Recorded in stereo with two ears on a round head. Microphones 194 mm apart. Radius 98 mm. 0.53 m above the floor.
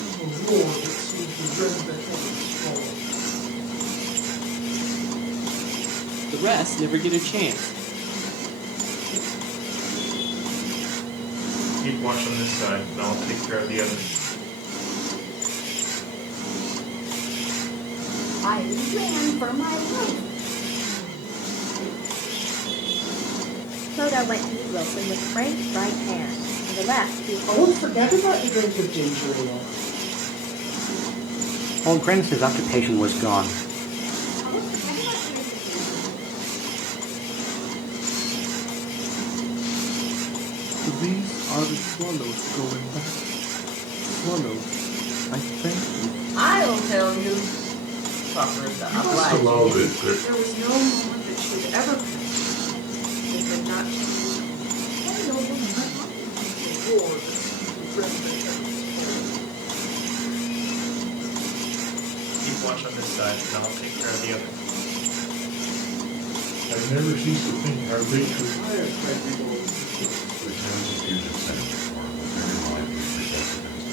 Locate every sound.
0.2 s a woman speaking: 70° right (ahead or behind), 3 m
6.3 s a man speaking: 30° right (ahead or behind), 0.8 m
11.8 s a man speaking: 5° right (ahead or behind), 4.5 m
18.4 s a woman speaking: 15° left (ahead or behind), 1.8 m
24.0 s a woman speaking: 10° left (ahead or behind), 0.9 m
27.5 s a woman speaking: 30° left (ahead or behind), 2 m
31.9 s a man speaking: 10° left (ahead or behind), 0.8 m
34.4 s a woman speaking: 70° left (ahead or behind), 3.5 m
40.8 s a man speaking: 10° left (ahead or behind), 0.7 m
46.4 s a woman speaking: centre (ahead or behind), 2 m
48.9 s a man speaking: 70° right (ahead or behind), 5.5 m
50.2 s a woman speaking: 55° right (ahead or behind), 1.7 m
55.0 s a woman speaking: 80° right, 7.5 m
56.6 s a woman speaking: 65° left (ahead or behind), 1.6 m
62.4 s a man speaking: 75° right (ahead or behind), 2.5 m
66.7 s a man speaking: 35° right (ahead or behind), 3.5 m
68.5 s a man speaking: 55° right (ahead or behind), 1.9 m
70.4 s a man speaking: 50° left (ahead or behind), 2 m